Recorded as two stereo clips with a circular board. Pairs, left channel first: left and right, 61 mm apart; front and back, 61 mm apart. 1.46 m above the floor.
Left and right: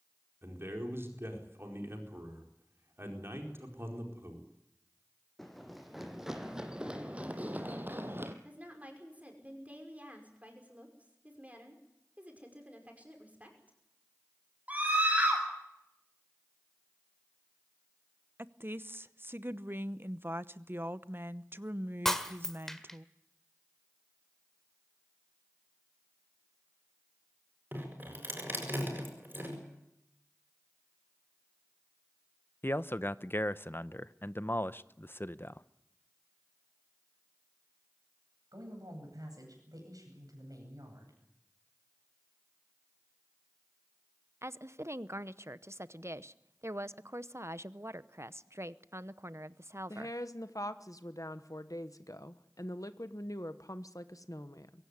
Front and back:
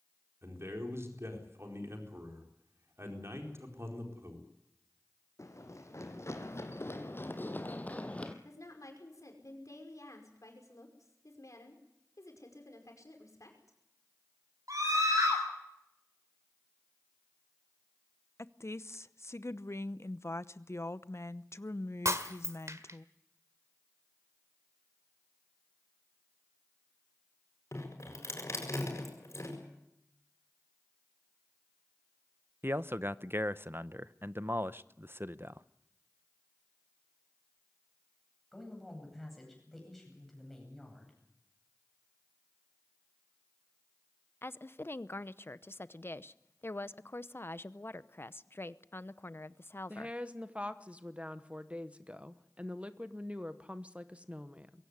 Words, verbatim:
And there was death on the emperor, and night upon the pope. Has not my consent been daily asked by his looks, his manner, his attentive and affectionate respect? At this, Sigurd Ring invited the old man to remove his mantle. He also got the garrison under and demolished the citadel. Going along the passage, they issued into the main yard. As a fitting garniture to such a dish, there was a corsage of watercress draped on the corner of the salver. The hares and the foxes were down four days ago, and the liquid manure pumps like a snowman.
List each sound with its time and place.
0.4 s a man speaking: 135° right, 4.5 m
5.4 s running footsteps: 5° left, 3 m; by 8.3 s 60° right, 2 m
8.4 s a woman speaking: 25° right, 5.5 m
14.7 s a scream: 155° right, 8.5 m
18.4 s a woman speaking: 35° right, 0.8 m
22.1 s breaking glass: 175° left, 1.8 m
27.7 s dripping: 35° right, 7 m
32.6 s a man speaking: 135° left, 0.7 m
38.5 s a man speaking: 85° right, 9.5 m
44.4 s a woman speaking: 45° right, 0.8 m
49.9 s a woman speaking: 110° left, 1.0 m